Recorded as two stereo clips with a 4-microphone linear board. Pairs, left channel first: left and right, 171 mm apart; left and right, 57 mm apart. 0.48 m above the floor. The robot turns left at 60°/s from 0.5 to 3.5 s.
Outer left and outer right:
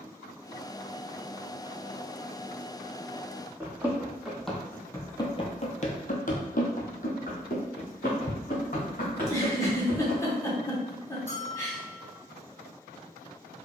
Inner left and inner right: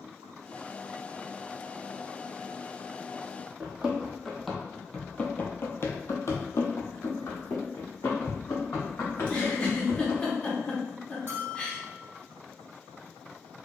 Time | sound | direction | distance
3.6 | running footsteps | 15° right (ahead or behind) | 1.2 m
9.1 | a giggle | 20° left (ahead or behind) | 0.9 m
11.3 | a bell | 45° right (ahead or behind) | 1.2 m